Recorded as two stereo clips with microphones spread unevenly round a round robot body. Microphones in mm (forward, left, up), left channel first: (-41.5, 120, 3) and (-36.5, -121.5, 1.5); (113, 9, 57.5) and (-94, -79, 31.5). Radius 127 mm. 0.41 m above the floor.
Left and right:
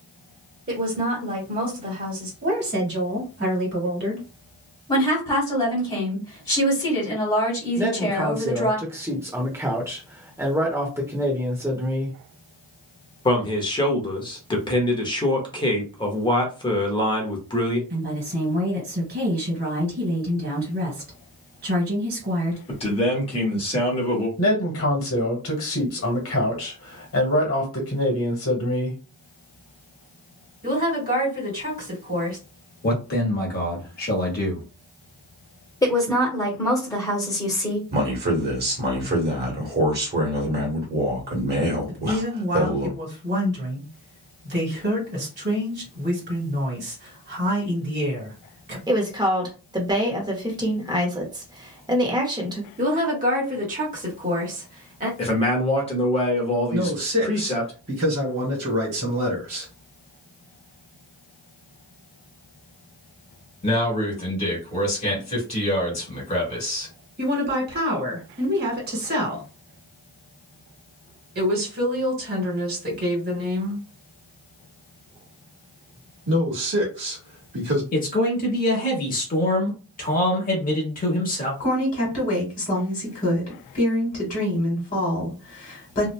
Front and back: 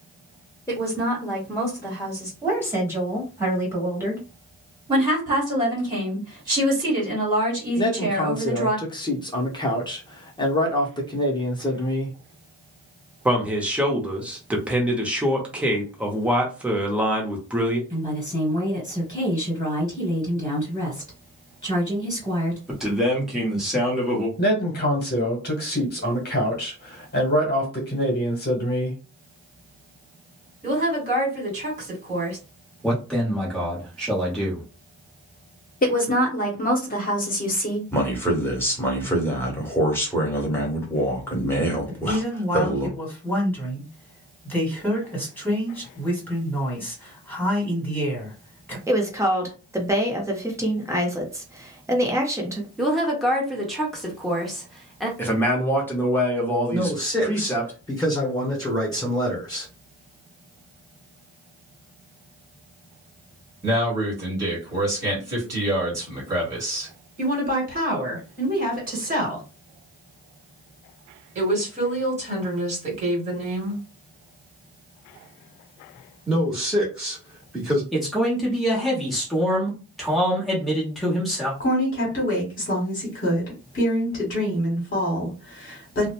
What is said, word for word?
It was not like most of the houses. Where? Said Joel, utterly bewildered. When half past eleven came, she was seated in a large easy Ned chair over the draw. Took seats on the couch, and right off the Canadian said to me, from his shoulders depended a short cape of white fur lined with brilliant... And by the same way that Sir Kay should ride, he laid him down to rest, charging his squire... But to them came the sound of a... Ned and Conseil took seats on the couch, and right off the Canadian said to me, you will have a guard for the trucks, of course. What then, my God, shall I do? It was not like most of the houses you see. Money for this, money for that, a horse where another man would walk, and mail. But even while he was wondering, they heard a strange whispering noise high in the air. It was called the Bay of the Fifteen Islets, and the action took... You will have a guard for the trucks, of course. And if a man walked in the way of all these no, six, precepts... because I wanted to write some letters. Now Ruth and Dick were a scant fifty yards from the crevice. You want to buy power, and we have it to sell. It was filial tenderness that gave the name? No, six, because... It's going to be a heavy storm, Tom admitted to himself. Corny kept awake as long as he could, fearing to dream and fall. But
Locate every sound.
0.7 s a woman speaking: 55° right, 1.2 m
2.4 s a woman speaking: 90° right, 1.7 m
4.9 s a woman speaking: 150° left, 1.5 m
7.8 s a man speaking: 30° right, 0.8 m
13.2 s a man speaking: 140° left, 0.8 m
17.9 s a woman speaking: 55° right, 1.8 m
22.7 s a man speaking: 130° left, 1.1 m
24.4 s a man speaking: 65° left, 1.3 m
30.6 s a woman speaking: 125° right, 1.9 m
32.8 s a man speaking: 115° left, 1.0 m
35.8 s a woman speaking: 25° left, 1.0 m
37.9 s a man speaking: 60° right, 1.4 m
41.9 s a man speaking: 60° right, 1.8 m
48.9 s a woman speaking: 130° right, 0.9 m
52.8 s a woman speaking: 75° right, 1.1 m
55.2 s a man speaking: 105° left, 0.9 m
56.7 s a man speaking: 50° right, 1.5 m
63.6 s a man speaking: 140° left, 1.9 m
67.2 s a woman speaking: 125° right, 1.8 m
71.3 s a woman speaking: 120° right, 1.9 m
76.3 s a man speaking: 75° right, 1.1 m
77.9 s a man speaking: 120° left, 1.1 m
81.6 s a woman speaking: 55° left, 1.5 m